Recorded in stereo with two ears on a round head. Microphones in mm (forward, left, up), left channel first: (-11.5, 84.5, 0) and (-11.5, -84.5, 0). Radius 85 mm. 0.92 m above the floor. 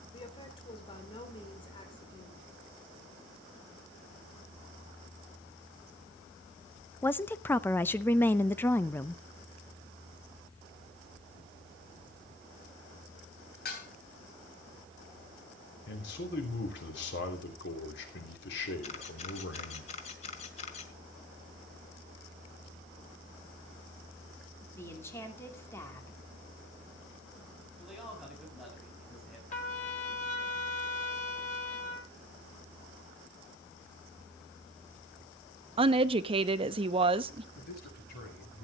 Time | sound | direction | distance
0.1 | a woman speaking | 30° left (ahead or behind) | 3 m
7.0 | a woman speaking | 10° left (ahead or behind) | 0.5 m
13.7 | dishes clattering | 55° left (ahead or behind) | 3.5 m
15.9 | a man speaking | 60° left (ahead or behind) | 3.5 m
18.8 | a camera shutter | 35° left (ahead or behind) | 1.8 m
24.7 | a woman speaking | 15° left (ahead or behind) | 2.5 m
27.8 | a man speaking | centre (ahead or behind) | 5 m
29.5 | a trumpet | 40° left (ahead or behind) | 4 m
35.8 | a woman speaking | 30° right (ahead or behind) | 0.7 m
37.5 | a man speaking | 60° left (ahead or behind) | 6.5 m